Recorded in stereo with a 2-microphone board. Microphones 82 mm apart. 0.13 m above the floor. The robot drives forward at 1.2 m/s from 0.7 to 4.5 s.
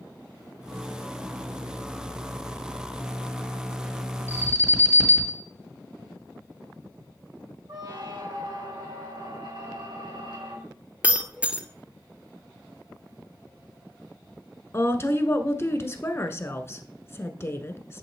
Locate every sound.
4.3 s an alarm: 30° right (ahead or behind), 3.5 m
7.7 s a squeak: 65° right (ahead or behind), 2.5 m
11.0 s breaking glass: 15° right (ahead or behind), 0.9 m
14.7 s a woman speaking: 30° left (ahead or behind), 1.2 m